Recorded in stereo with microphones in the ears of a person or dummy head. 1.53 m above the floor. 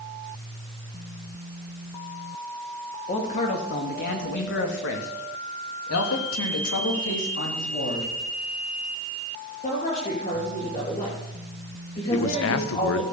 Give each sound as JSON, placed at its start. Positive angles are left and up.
{"t": 3.1, "sound": "a man speaking", "side_deg": 40, "distance_m": 2.5}
{"t": 9.6, "sound": "a woman speaking", "side_deg": 40, "distance_m": 3.0}
{"t": 12.1, "sound": "a man speaking", "side_deg": 70, "distance_m": 1.1}